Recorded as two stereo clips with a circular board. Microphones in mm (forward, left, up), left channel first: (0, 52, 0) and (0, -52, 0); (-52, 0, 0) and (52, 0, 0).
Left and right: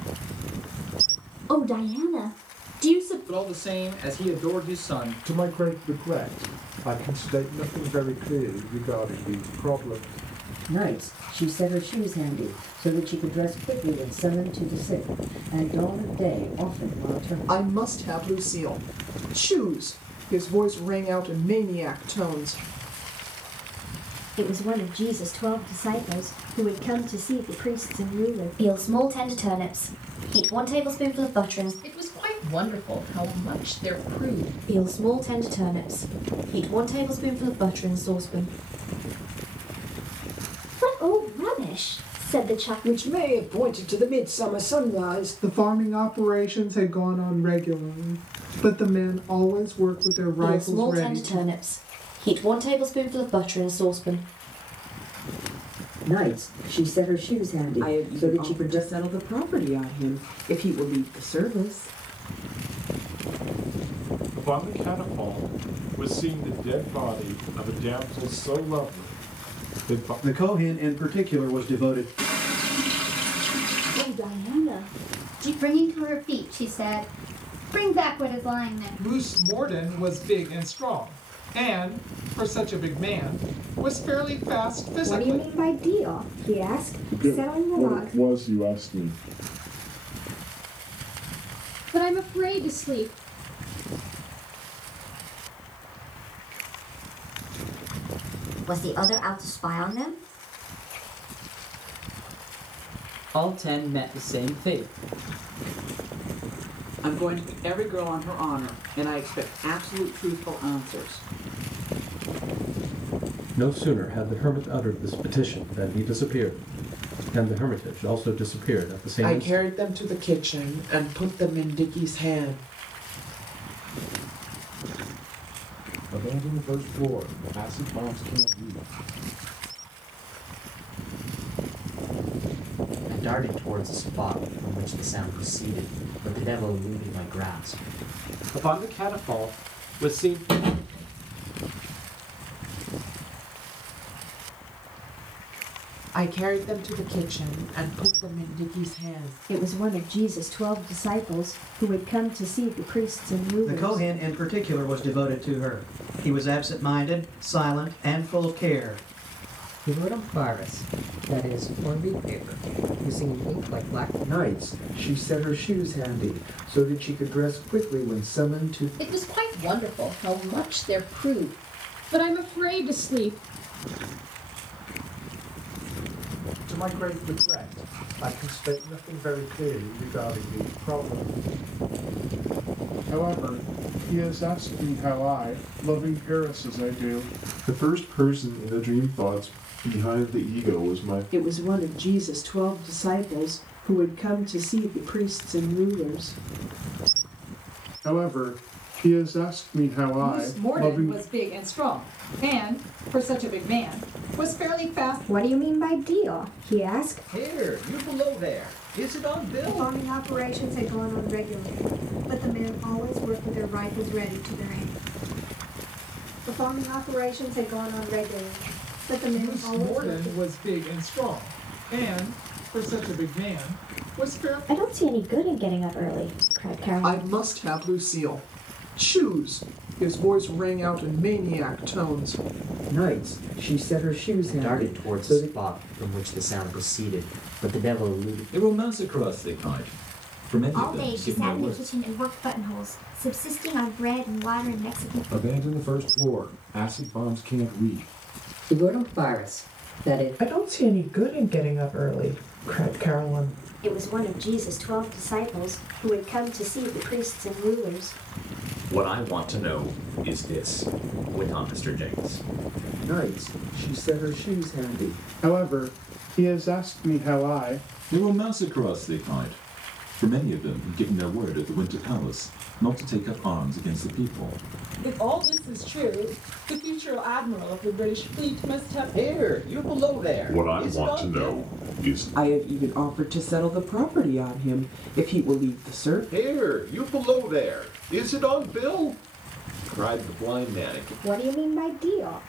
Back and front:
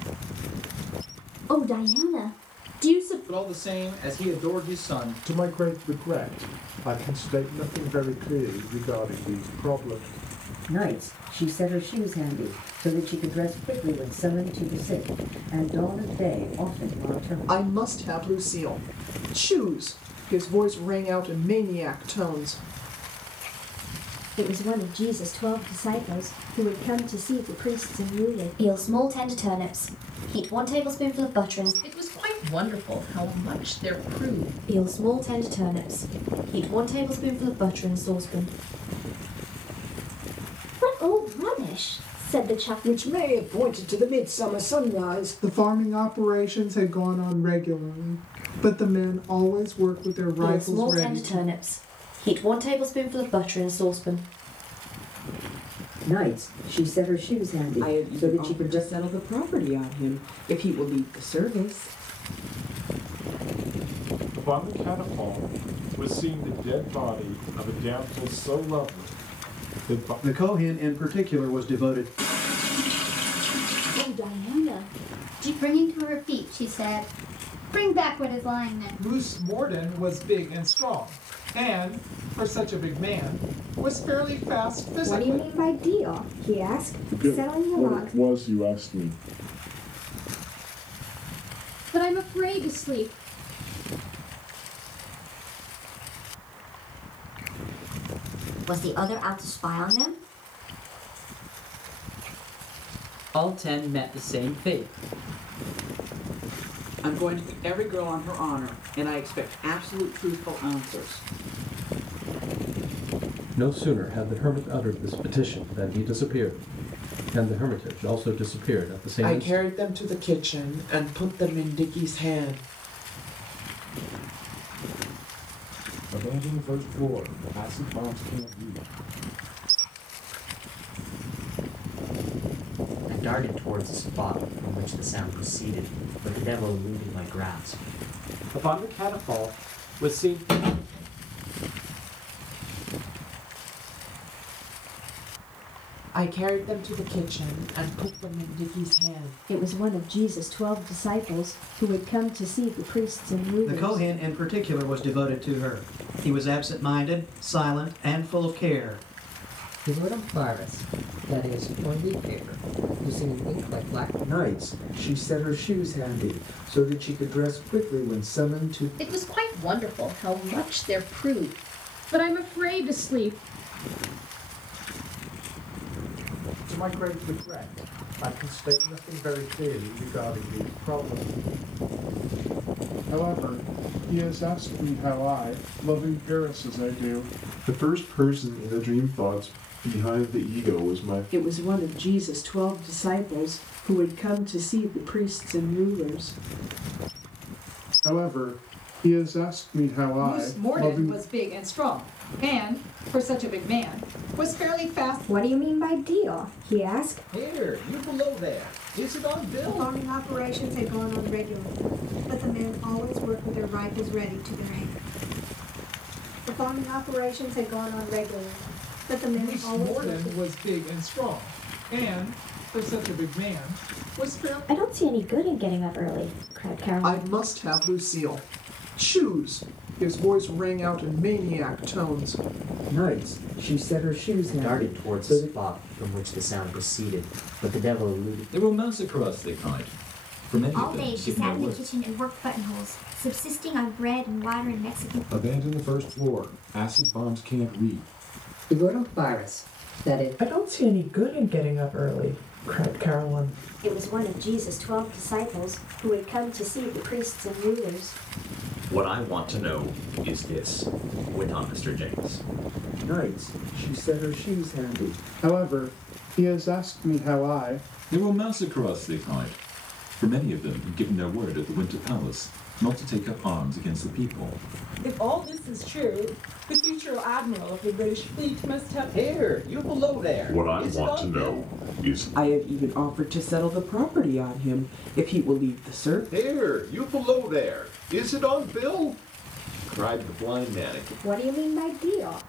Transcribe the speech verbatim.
Oh, Diana, do you suppose... All the same as he adored his son. To my great regret, I can state nothing very clearly regarding these problems. Nights, she set her shoes handy so that she could dress quickly when summoned to the sick, and dawn of day often marked her. I must have Lucille. Shoes! His voice rang out in maniac tones. It was one of Jesus' twelve disciples who had come to see the priests and rulers. Peel small tender turnips. Heat one tablespoonful of butter and... It was quite wonderful how much there proved. Peel small tender turnips. Heat one tablespoonful of butter in a saucepan. What old rubbish, said the chuck. Which may have pointed to the midsummer sunrise. The farming operations had gone on regularly, but the men always worked with their rifles ready. Small tender turnips. Heat one tablespoonful of butter in a saucepan. Nights, she set her shoes handy I so that she could just settle the property on him if he will leave the service. Upon the catafalque was seen the dead body of a damsel so lovely that the Kohen in particular was devoted. Oh, Diana. Springing to her feet, she said, "Bring back what is lying there." Moose Morden was big and strong, and, for such a big man, was fairly fast physically. What do you mean by deal? He asked, Good. settling the logs. What was you asking? But I'm afraid to sleep. Was the other out to spy on them? All ten met the same fate. I'm going to put every girl on her honor, and I expect absolute truthful answers. No sooner had the hermit uttered this petition than he disappeared, and the hermitage also disappeared at the same I instant. Carried them to the kitchen and put them in Dickie's hand. Abandon the first floor. Acid bombs can't leave. I darted towards the spot from which the sound proceeded, but the devil eluded my grasp. Upon the catafalque was seen... I carried them to the kitchen and put them in Dickie's hand. It was one of Jesus' twelve disciples who had come to see the priests and rulers. The Kohen in particular was devoted to her. He was absent-minded, silent, and full of care. He wrote on papyrus, that is, on leaf paper, using an ink like black. Nights, she set her shoes handy so that she could dress quickly when summoned to... It was quite wonderful how much there proved, but I'm afraid to sleep. To my great regret, I can state nothing very clearly regarding these problems. However, he has asked me how I, loving Paris as I do... The first person in the dream thoughts behind the ego was my... It was one of Jesus' twelve disciples who had come to see the priests and rulers. However, he has asked me how I... Moose Morden loving... was big and strong, and, for such a big man, was fairly fast. What do you mean by deal? He asked. Here, you below there. Is it on Bill? The farming operations had gone on regularly, but the men always worked with their rifles ready to their aim. The farming operations had gone on regularly, but the men Moose always Morden worked... was big and strong, and, for such a big man, was fairly... I don't see any good in getting up early, cried Caroline. I must have Lucille. Shoes! His voice rang out in maniac tones. Nights, she set her shoes handy. Darted towards the spot from which the sound proceeded, but the devil eluded. They will massacre us, they cried. For many All of them, day she sat in the kitchen and worked buttonholes, subsisting on bread and water and Mexican. Abandon the first floor. Acid bombs can't read. He wrote on papyrus, that is... I don't see any good in getting up early, cried Caroline. It was one of Jesus' twelve disciples who had come to see the priests and rulers. What I want to know is this, went on Mister James. Nights, she set her shoes handy. However, he has asked me how I... They will massacre us, they cried. For many of them had given their word at the Winter Palace not to take up arms against the people. If all this is true, the future admiral of the British fleet must have... Here, you below there. What I is want to know is... I have even offered to settle the property on him if he will leave the service. Here, you below there. Is it on Bill? Cried the blind man again. What do you mean by deal?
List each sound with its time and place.
1.5 s a woman speaking: 165° right, 1.3 m
3.3 s a man speaking: 175° right, 1.2 m
5.2 s a man speaking: 80° right, 1.4 m
10.7 s a woman speaking: 105° right, 2 m
17.5 s a woman speaking: 75° right, 1.5 m
24.4 s a woman speaking: 160° right, 1.8 m
28.6 s a woman speaking: 160° left, 1.4 m
31.8 s a woman speaking: 100° left, 1.2 m
34.7 s a woman speaking: 130° right, 1.8 m
40.8 s a woman speaking: 175° right, 1.6 m
42.8 s a man speaking: 165° right, 1.4 m
45.4 s a woman speaking: 150° left, 1.2 m
50.4 s a woman speaking: 105° right, 2 m
56.0 s a woman speaking: 130° right, 2.0 m
57.8 s a woman speaking: 160° right, 1.8 m
64.3 s a man speaking: 10° left, 1.5 m
70.2 s a man speaking: 125° left, 1.2 m
72.2 s a running tap: 155° left, 0.9 m
74.0 s a woman speaking: 140° right, 1.8 m
75.6 s a woman speaking: 135° right, 1.4 m
79.0 s a woman speaking: 10° left, 1.1 m
85.0 s a woman speaking: 175° right, 1.3 m
87.1 s a man speaking: 90° right, 2.0 m
91.9 s a woman speaking: 100° right, 1.8 m
98.7 s a woman speaking: 90° left, 1.3 m
103.3 s a man speaking: 90° right, 1.3 m
107.0 s a woman speaking: 80° right, 1.6 m
113.6 s a man speaking: 45° left, 1.4 m
119.2 s a woman speaking: 130° right, 2 m
126.1 s a man speaking: 145° right, 2.0 m
133.1 s a man speaking: 120° right, 2 m
138.5 s a man speaking: 25° right, 1.2 m
140.5 s a thud: 85° right, 1.0 m
146.1 s a woman speaking: 15° left, 1.2 m
149.5 s a woman speaking: 150° right, 2 m
153.7 s a man speaking: 95° left, 1.3 m
159.9 s a man speaking: 50° left, 1.2 m
164.2 s a woman speaking: 155° left, 1.7 m
169.0 s a woman speaking: 90° right, 2 m
172.1 s a woman speaking: 85° right, 1.6 m
176.7 s a man speaking: 175° right, 1.9 m
183.1 s a man speaking: 150° right, 1.9 m
187.7 s a man speaking: 95° right, 1.3 m
191.3 s a woman speaking: 100° right, 2 m
198.0 s a man speaking: 170° left, 1.3 m
200.2 s a woman speaking: 80° right, 1.2 m
205.3 s a woman speaking: 45° left, 1.4 m
207.3 s a man speaking: 155° right, 1.7 m
209.7 s a woman speaking: 90° left, 1.2 m
216.5 s a woman speaking: 125° right, 1.9 m
219.3 s a woman speaking: 145° right, 1.8 m
224.7 s a woman speaking: 110° right, 1.5 m
227.0 s a woman speaking: 45° right, 1.4 m
232.9 s a woman speaking: 170° left, 1.5 m
234.5 s a man speaking: 15° right, 1.6 m
238.5 s a man speaking: 125° right, 1.1 m
240.7 s a woman speaking: 90° left, 1.2 m
245.3 s a man speaking: 90° right, 1.0 m
248.7 s a man speaking: 135° right, 1.8 m
250.4 s a woman speaking: 40° left, 1.3 m
253.8 s a woman speaking: 15° left, 1.1 m
258.9 s a man speaking: 60° left, 1.1 m
263.0 s a woman speaking: 130° right, 2.0 m
265.4 s a man speaking: 165° left, 1.2 m
268.1 s a man speaking: 95° right, 1.7 m
275.0 s a woman speaking: 120° right, 2.0 m
279.1 s a man speaking: 110° right, 1.3 m
280.5 s a man speaking: 130° left, 1.6 m
282.4 s a woman speaking: 65° right, 1.2 m
286.3 s a man speaking: 60° right, 1.6 m
291.2 s a woman speaking: 110° right, 1.9 m